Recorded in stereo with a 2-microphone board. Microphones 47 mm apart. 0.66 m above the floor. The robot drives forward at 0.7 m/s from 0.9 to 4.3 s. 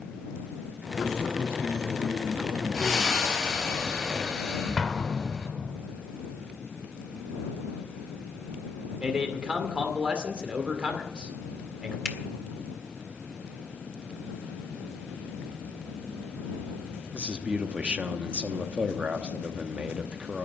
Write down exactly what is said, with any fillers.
May they become convalescents and overcomers. Thank you. This is beautifully shown in some of the photographs that have been made of the corona.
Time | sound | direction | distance
1.0 | a man speaking | 10° left (ahead or behind) | 6 m
2.7 | breathing | 5° right (ahead or behind) | 8 m
4.8 | an explosion | 15° left (ahead or behind) | 1.8 m
9.0 | a man speaking | 25° right (ahead or behind) | 2 m
12.1 | a finger snap | centre (ahead or behind) | 1.7 m
17.1 | a man speaking | 25° right (ahead or behind) | 1.1 m